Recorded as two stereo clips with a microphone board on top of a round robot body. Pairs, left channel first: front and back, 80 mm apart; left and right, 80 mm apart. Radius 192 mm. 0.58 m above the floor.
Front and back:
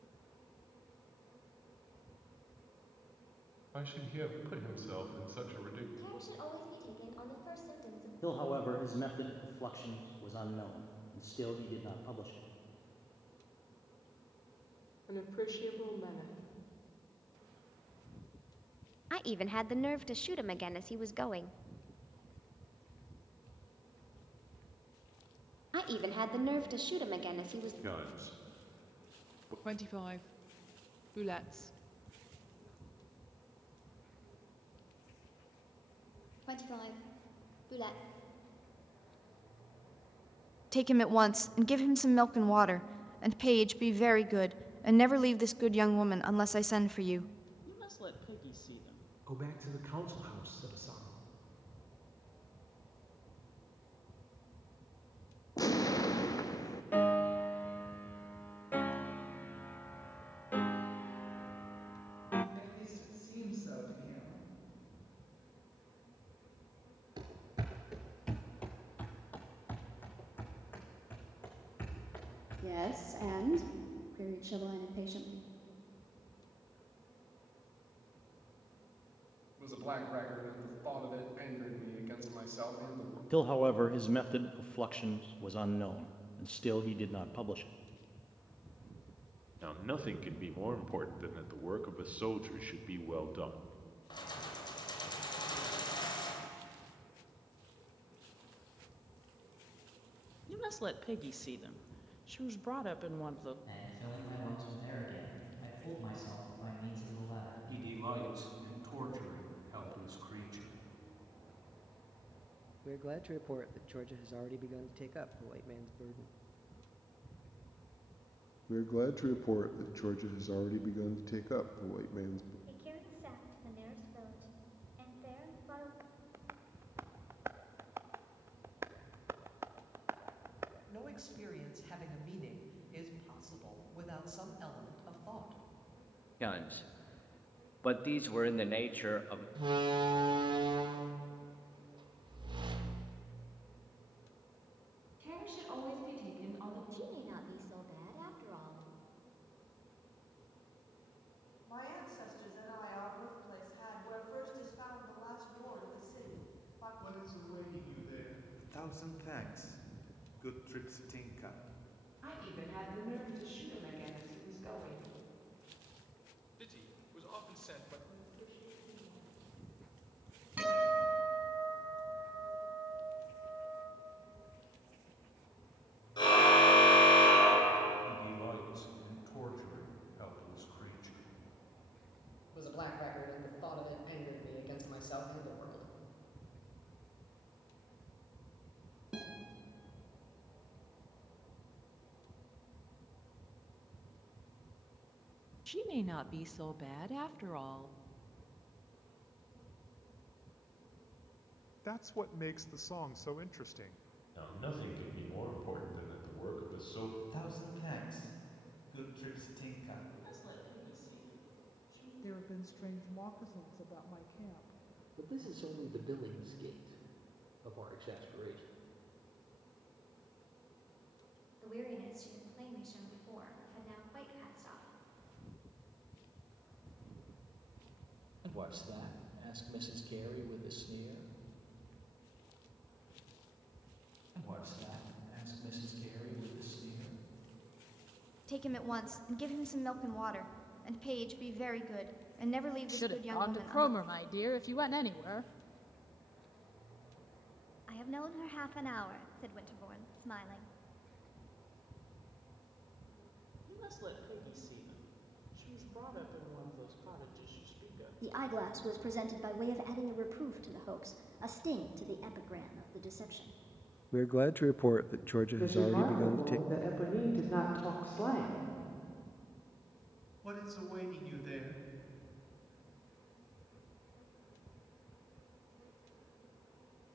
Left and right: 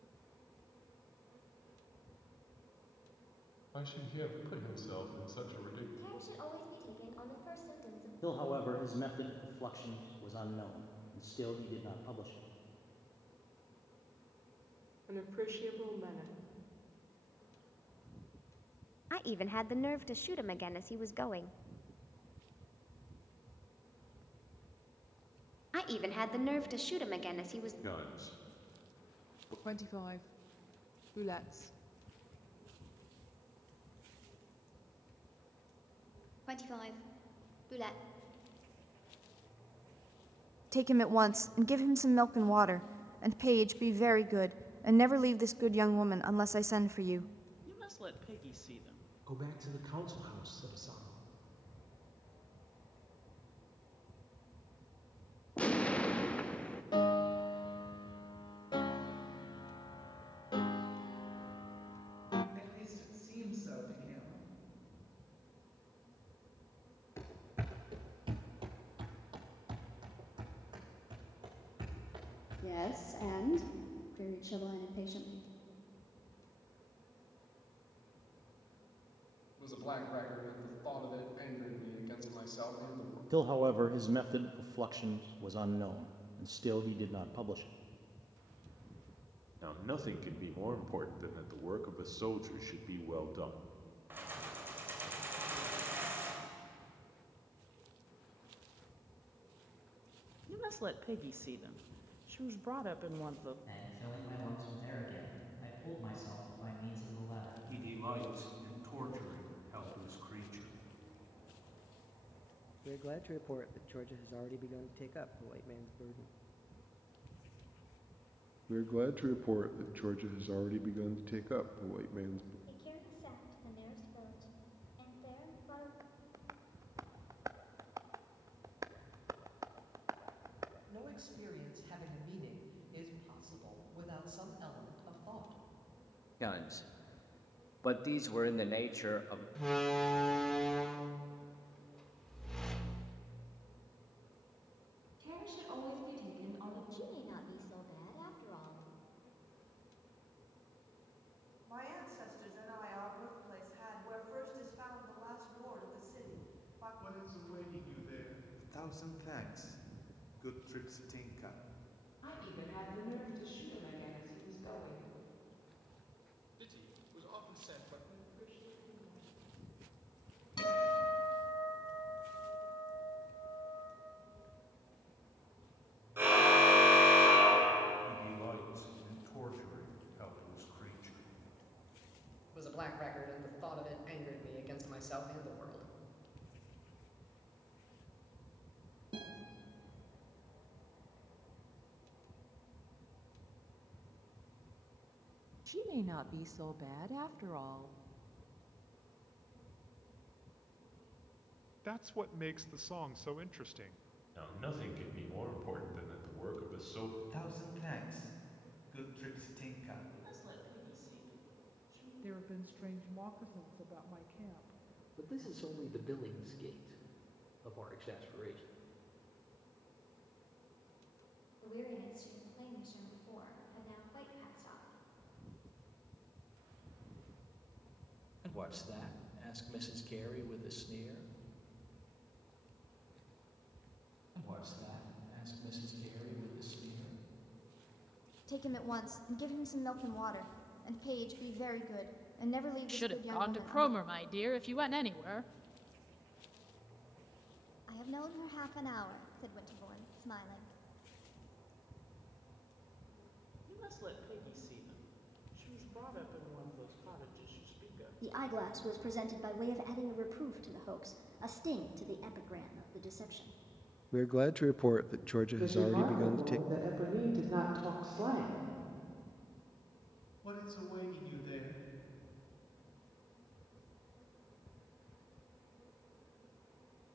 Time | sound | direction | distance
3.7 | a man speaking | 110° left | 3.5 m
6.0 | a woman speaking | 40° left | 4 m
8.2 | a man speaking | 50° left | 1.6 m
15.1 | a woman speaking | 35° right | 2.5 m
19.1 | a woman speaking | 70° left | 0.6 m
25.7 | a woman speaking | straight behind | 1.7 m
27.8 | a man speaking | 130° left | 1.9 m
29.6 | a woman speaking | 80° left | 0.7 m
36.5 | a woman speaking | 5° left | 1.9 m
40.7 | a woman speaking | 85° right | 0.6 m
47.7 | a woman speaking | 5° right | 1.4 m
49.3 | a man speaking | 120° right | 2 m
55.6 | an explosion | 20° left | 1.3 m
56.9 | a piano | 70° left | 0.8 m
62.5 | a woman speaking | 35° right | 9.5 m
67.2 | running footsteps | 150° left | 0.6 m
72.6 | a woman speaking | 135° left | 1.5 m
79.6 | a man speaking | 120° left | 4.5 m
83.3 | a man speaking | 75° right | 0.9 m
89.6 | a man speaking | 110° right | 1.8 m
94.1 | keys jangling | 25° right | 2 m
100.5 | a woman speaking | 85° right | 1.2 m
103.7 | a man speaking | 40° left | 5 m
107.7 | a man speaking | 140° right | 5 m
112.8 | a man speaking | 120° left | 0.9 m
118.7 | a man speaking | 25° right | 1.1 m
122.7 | a woman speaking | 110° left | 3 m
126.0 | tapping | 130° right | 0.8 m
130.9 | a man speaking | 100° right | 3.5 m
136.4 | a man speaking | 60° left | 1.5 m
139.6 | a door slam | 175° left | 1.6 m
145.2 | a woman speaking | 110° right | 7.5 m
146.9 | a woman speaking | 130° left | 3 m
151.7 | a woman speaking | 30° right | 5 m
157.0 | a man speaking | 20° left | 7.5 m
158.6 | a man speaking | 55° left | 2.5 m
162.2 | a woman speaking | 95° left | 5 m
166.6 | a man speaking | 80° right | 2.5 m
168.1 | a woman speaking | 20° right | 7 m
170.6 | a guitar | 110° left | 6.5 m
176.2 | a car horn | 25° right | 5 m
178.0 | a man speaking | 40° left | 4 m
182.5 | a man speaking | 5° left | 4 m
189.1 | a guitar | 100° right | 3.5 m
195.7 | a woman speaking | 85° right | 0.9 m
201.8 | a man speaking | 20° right | 0.8 m
204.3 | a man speaking | 5° right | 4.5 m
207.2 | a man speaking | 15° left | 4.5 m
210.1 | a woman speaking | 40° right | 5.5 m
212.2 | a woman speaking | 25° right | 1.7 m
215.2 | a man speaking | straight behind | 2 m
221.6 | a woman speaking | 85° left | 4 m
228.4 | a man speaking | straight behind | 3 m
234.3 | a man speaking | 120° right | 6 m
238.5 | a woman speaking | 80° left | 1.7 m
242.9 | a woman speaking | 5° left | 0.7 m
247.9 | a woman speaking | 70° left | 1.2 m
253.7 | a woman speaking | 140° right | 3.5 m
258.2 | a woman speaking | 130° right | 1.5 m
264.1 | a man speaking | 25° left | 0.6 m
265.6 | a woman speaking | 65° right | 3 m
270.4 | a man speaking | 90° left | 5 m